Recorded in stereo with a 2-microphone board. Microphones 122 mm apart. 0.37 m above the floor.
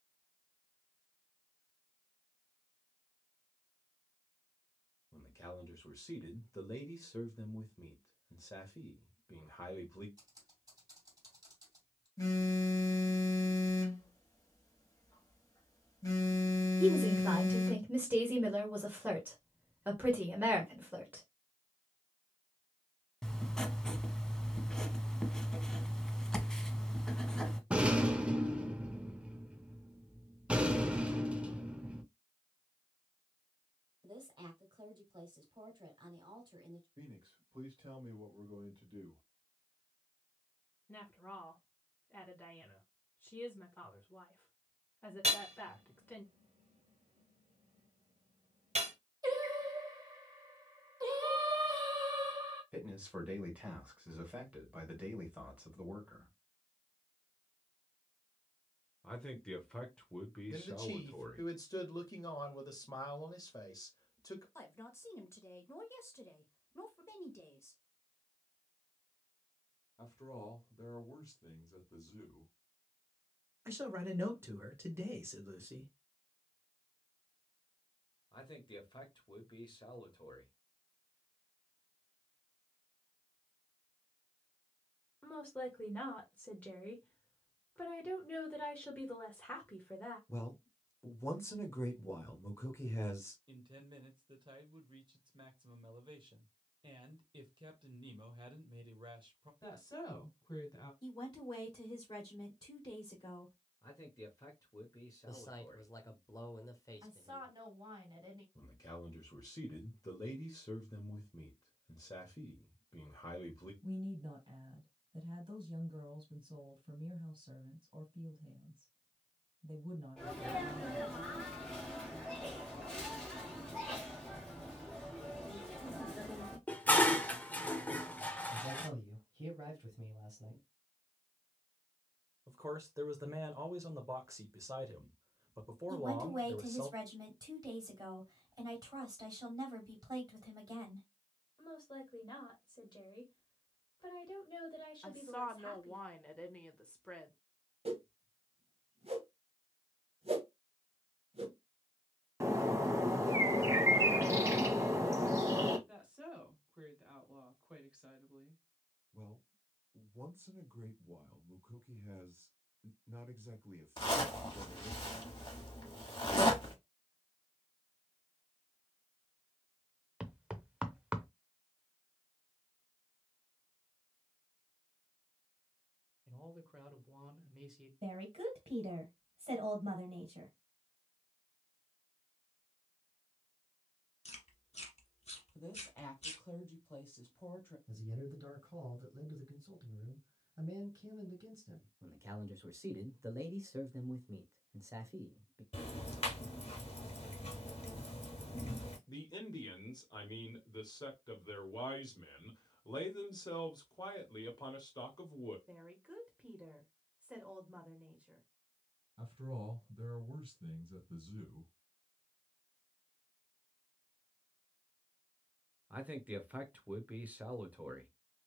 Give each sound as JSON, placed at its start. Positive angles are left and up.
{"t": 5.1, "sound": "a man speaking", "side_deg": 25, "distance_m": 1.1}
{"t": 10.2, "sound": "typing on a keyboard", "side_deg": -30, "distance_m": 2.0}
{"t": 12.2, "sound": "a phone buzzing", "side_deg": 30, "distance_m": 1.0}
{"t": 16.8, "sound": "a woman speaking", "side_deg": -15, "distance_m": 1.4}
{"t": 23.2, "sound": "writing", "side_deg": 5, "distance_m": 0.7}
{"t": 27.7, "sound": "a rattle", "side_deg": -10, "distance_m": 0.6}
{"t": 34.0, "sound": "a woman speaking", "side_deg": -40, "distance_m": 1.8}
{"t": 37.0, "sound": "a man speaking", "side_deg": -45, "distance_m": 1.7}
{"t": 40.9, "sound": "a woman speaking", "side_deg": 15, "distance_m": 1.0}
{"t": 45.2, "sound": "hammering", "side_deg": -65, "distance_m": 1.0}
{"t": 49.2, "sound": "singing", "side_deg": -30, "distance_m": 1.2}
{"t": 52.7, "sound": "a man speaking", "side_deg": -10, "distance_m": 1.9}
{"t": 59.0, "sound": "a man speaking", "side_deg": 5, "distance_m": 0.8}
{"t": 60.5, "sound": "a man speaking", "side_deg": 30, "distance_m": 1.1}
{"t": 64.5, "sound": "a woman speaking", "side_deg": 20, "distance_m": 1.0}
{"t": 70.0, "sound": "a man speaking", "side_deg": 30, "distance_m": 1.4}
{"t": 73.7, "sound": "a man speaking", "side_deg": -20, "distance_m": 1.2}
{"t": 78.3, "sound": "a man speaking", "side_deg": 40, "distance_m": 1.2}
{"t": 85.2, "sound": "a woman speaking", "side_deg": 15, "distance_m": 1.1}
{"t": 90.3, "sound": "a man speaking", "side_deg": 20, "distance_m": 1.1}
{"t": 93.5, "sound": "a man speaking", "side_deg": -40, "distance_m": 1.1}
{"t": 99.6, "sound": "a woman speaking", "side_deg": 35, "distance_m": 1.8}
{"t": 101.0, "sound": "a woman speaking", "side_deg": 35, "distance_m": 1.3}
{"t": 103.8, "sound": "a man speaking", "side_deg": 30, "distance_m": 1.0}
{"t": 105.3, "sound": "a man speaking", "side_deg": 25, "distance_m": 0.9}
{"t": 107.0, "sound": "a woman speaking", "side_deg": -40, "distance_m": 2.5}
{"t": 108.5, "sound": "a man speaking", "side_deg": 30, "distance_m": 1.0}
{"t": 113.8, "sound": "a woman speaking", "side_deg": -45, "distance_m": 2.5}
{"t": 120.2, "sound": "a sneeze", "side_deg": 5, "distance_m": 1.3}
{"t": 126.7, "sound": "dishes clattering", "side_deg": 10, "distance_m": 0.6}
{"t": 128.5, "sound": "a man speaking", "side_deg": -30, "distance_m": 2.0}
{"t": 132.5, "sound": "a man speaking", "side_deg": -25, "distance_m": 1.0}
{"t": 135.9, "sound": "a woman speaking", "side_deg": -30, "distance_m": 1.9}
{"t": 141.6, "sound": "a woman speaking", "side_deg": 40, "distance_m": 1.7}
{"t": 145.0, "sound": "a woman speaking", "side_deg": 10, "distance_m": 0.9}
{"t": 147.8, "sound": "a whoosh", "side_deg": -55, "distance_m": 0.9}
{"t": 152.4, "sound": "a bird", "side_deg": -25, "distance_m": 0.8}
{"t": 155.9, "sound": "a woman speaking", "side_deg": -10, "distance_m": 1.4}
{"t": 159.1, "sound": "a man speaking", "side_deg": -20, "distance_m": 1.0}
{"t": 164.0, "sound": "a zipper", "side_deg": 40, "distance_m": 1.1}
{"t": 170.2, "sound": "knocking", "side_deg": -10, "distance_m": 0.6}
{"t": 176.3, "sound": "a man speaking", "side_deg": -5, "distance_m": 1.1}
{"t": 178.0, "sound": "a woman speaking", "side_deg": -60, "distance_m": 1.6}
{"t": 184.2, "sound": "chewing", "side_deg": 60, "distance_m": 1.0}
{"t": 185.6, "sound": "a woman speaking", "side_deg": 20, "distance_m": 2.0}
{"t": 187.9, "sound": "a man speaking", "side_deg": -30, "distance_m": 2.5}
{"t": 192.0, "sound": "a man speaking", "side_deg": -25, "distance_m": 0.8}
{"t": 195.7, "sound": "ticking", "side_deg": 60, "distance_m": 1.3}
{"t": 199.1, "sound": "a man speaking", "side_deg": 35, "distance_m": 1.3}
{"t": 205.7, "sound": "a woman speaking", "side_deg": -10, "distance_m": 1.2}
{"t": 209.2, "sound": "a man speaking", "side_deg": -45, "distance_m": 2.5}
{"t": 215.9, "sound": "a man speaking", "side_deg": -15, "distance_m": 0.8}